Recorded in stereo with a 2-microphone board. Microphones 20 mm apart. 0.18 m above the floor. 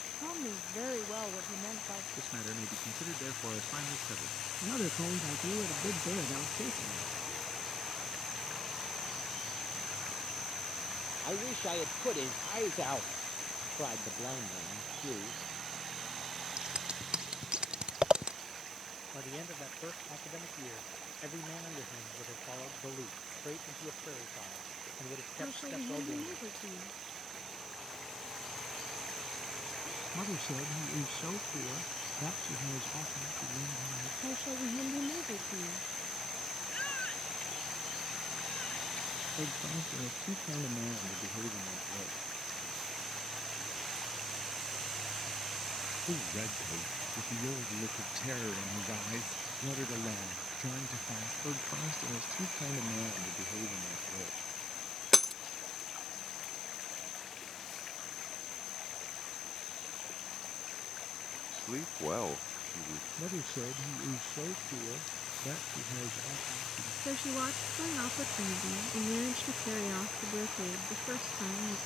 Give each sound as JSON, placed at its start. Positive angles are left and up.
{"t": 0.1, "sound": "a woman speaking", "side_deg": -50}
{"t": 2.2, "sound": "a man speaking", "side_deg": -25}
{"t": 4.6, "sound": "a man speaking", "side_deg": 10}
{"t": 11.2, "sound": "a man speaking", "side_deg": 75}
{"t": 16.6, "sound": "scissors", "side_deg": -50}
{"t": 19.1, "sound": "a man speaking", "side_deg": 0}
{"t": 25.4, "sound": "a woman speaking", "side_deg": 55}
{"t": 30.1, "sound": "a man speaking", "side_deg": 30}
{"t": 34.2, "sound": "a woman speaking", "side_deg": -60}
{"t": 36.7, "sound": "a baby crying", "side_deg": 75}
{"t": 39.4, "sound": "a man speaking", "side_deg": -75}
{"t": 46.1, "sound": "a man speaking", "side_deg": -35}
{"t": 51.4, "sound": "a man speaking", "side_deg": -75}
{"t": 55.1, "sound": "breaking glass", "side_deg": 10}
{"t": 61.5, "sound": "a man speaking", "side_deg": 25}
{"t": 63.2, "sound": "a man speaking", "side_deg": 15}
{"t": 67.0, "sound": "a woman speaking", "side_deg": -55}